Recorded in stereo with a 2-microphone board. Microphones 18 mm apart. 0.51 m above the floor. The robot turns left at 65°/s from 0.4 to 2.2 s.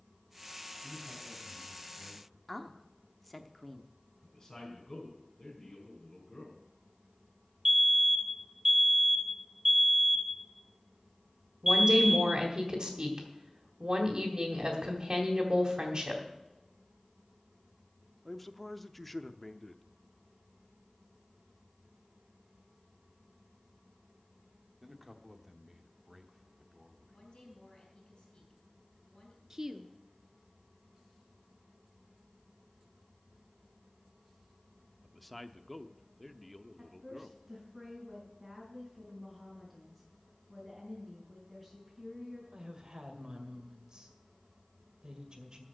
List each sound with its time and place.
0.8 s a man speaking: 105° right, 4 m; by 2.4 s 165° left, 4 m
2.5 s a woman speaking: 5° left (ahead or behind), 0.9 m
4.2 s a man speaking: 45° left (ahead or behind), 4.5 m
7.7 s a fire alarm: 25° right (ahead or behind), 2 m
11.6 s a woman speaking: 40° right (ahead or behind), 2 m
18.2 s a man speaking: 10° left (ahead or behind), 0.6 m
24.8 s a man speaking: 10° right (ahead or behind), 1.1 m
27.1 s a woman speaking: 65° left (ahead or behind), 6.5 m
29.5 s a woman speaking: 25° right (ahead or behind), 0.7 m
35.0 s a man speaking: 5° left (ahead or behind), 0.7 m
36.8 s a woman speaking: 25° right (ahead or behind), 4 m
42.5 s a woman speaking: 50° right (ahead or behind), 2 m